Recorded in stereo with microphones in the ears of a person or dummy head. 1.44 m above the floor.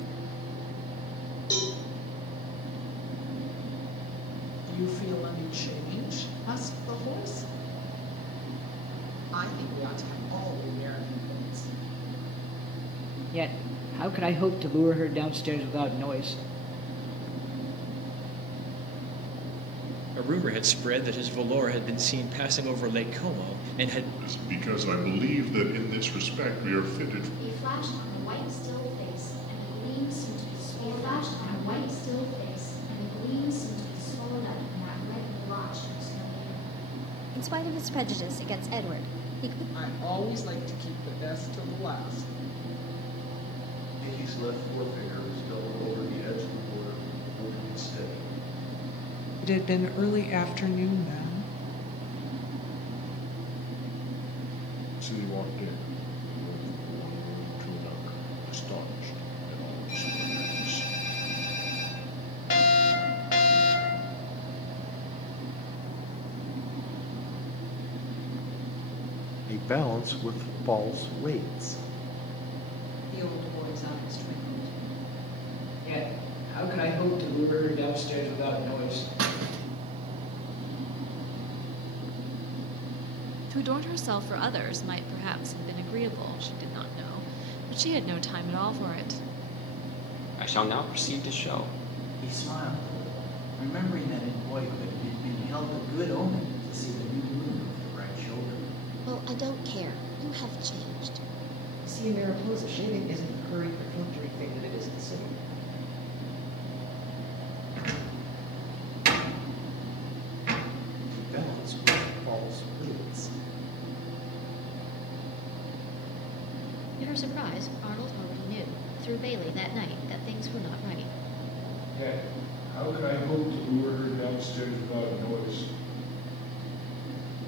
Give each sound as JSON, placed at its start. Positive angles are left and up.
{"t": 1.5, "sound": "a cowbell", "side_deg": 20, "distance_m": 2.5}
{"t": 4.7, "sound": "a woman speaking", "side_deg": 70, "distance_m": 2.0}
{"t": 9.3, "sound": "a woman speaking", "side_deg": -70, "distance_m": 1.7}
{"t": 13.3, "sound": "a man speaking", "side_deg": 0, "distance_m": 0.7}
{"t": 20.2, "sound": "a man speaking", "side_deg": -45, "distance_m": 0.9}
{"t": 24.2, "sound": "a man speaking", "side_deg": -50, "distance_m": 1.8}
{"t": 27.4, "sound": "a woman speaking", "side_deg": 90, "distance_m": 5.5}
{"t": 30.8, "sound": "a woman speaking", "side_deg": 85, "distance_m": 3.5}
{"t": 37.4, "sound": "a woman speaking", "side_deg": -10, "distance_m": 0.6}
{"t": 39.7, "sound": "a woman speaking", "side_deg": 30, "distance_m": 1.9}
{"t": 44.0, "sound": "a man speaking", "side_deg": 70, "distance_m": 8.0}
{"t": 49.4, "sound": "a woman speaking", "side_deg": 55, "distance_m": 1.1}
{"t": 55.0, "sound": "a man speaking", "side_deg": 35, "distance_m": 1.2}
{"t": 59.9, "sound": "a ringtone", "side_deg": 45, "distance_m": 8.0}
{"t": 62.5, "sound": "a fire alarm", "side_deg": 50, "distance_m": 2.5}
{"t": 69.5, "sound": "a man speaking", "side_deg": 10, "distance_m": 0.8}
{"t": 73.1, "sound": "a woman speaking", "side_deg": 80, "distance_m": 3.0}
{"t": 75.8, "sound": "a man speaking", "side_deg": 75, "distance_m": 5.5}
{"t": 79.2, "sound": "a squeak", "side_deg": -75, "distance_m": 1.3}
{"t": 83.5, "sound": "a woman speaking", "side_deg": -60, "distance_m": 0.5}
{"t": 90.4, "sound": "a man speaking", "side_deg": 35, "distance_m": 1.2}
{"t": 92.2, "sound": "a man speaking", "side_deg": 10, "distance_m": 4.0}
{"t": 99.1, "sound": "a woman speaking", "side_deg": -25, "distance_m": 0.7}
{"t": 101.8, "sound": "a man speaking", "side_deg": -45, "distance_m": 1.5}
{"t": 107.8, "sound": "a cupboard door", "side_deg": -50, "distance_m": 2.5}
{"t": 111.1, "sound": "a man speaking", "side_deg": -60, "distance_m": 1.6}
{"t": 117.0, "sound": "a woman speaking", "side_deg": 45, "distance_m": 0.9}
{"t": 121.9, "sound": "a man speaking", "side_deg": 25, "distance_m": 5.5}